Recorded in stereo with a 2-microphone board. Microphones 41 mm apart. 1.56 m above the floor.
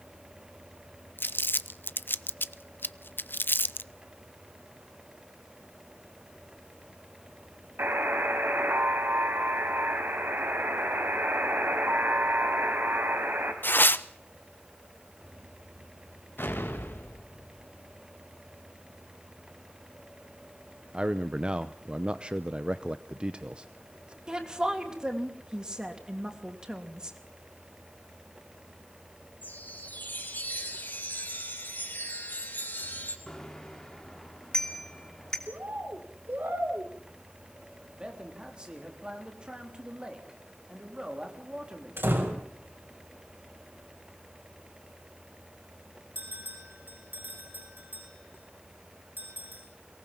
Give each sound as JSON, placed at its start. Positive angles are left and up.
{"t": 1.2, "sound": "crumpling", "side_deg": 60, "distance_m": 0.5}
{"t": 7.8, "sound": "a buzzer", "side_deg": -65, "distance_m": 3.0}
{"t": 13.6, "sound": "tearing paper", "side_deg": 55, "distance_m": 0.8}
{"t": 16.4, "sound": "an explosion", "side_deg": 65, "distance_m": 2.0}
{"t": 20.9, "sound": "a man speaking", "side_deg": -25, "distance_m": 0.7}
{"t": 24.3, "sound": "a woman speaking", "side_deg": -20, "distance_m": 3.0}
{"t": 29.4, "sound": "a chime", "side_deg": 55, "distance_m": 3.5}
{"t": 33.3, "sound": "a bicycle bell", "side_deg": 15, "distance_m": 3.0}
{"t": 35.5, "sound": "a bird", "side_deg": -65, "distance_m": 4.5}
{"t": 37.9, "sound": "a man speaking", "side_deg": -25, "distance_m": 4.0}
{"t": 42.0, "sound": "a door slam", "side_deg": -65, "distance_m": 6.0}
{"t": 46.1, "sound": "a bell", "side_deg": -55, "distance_m": 6.0}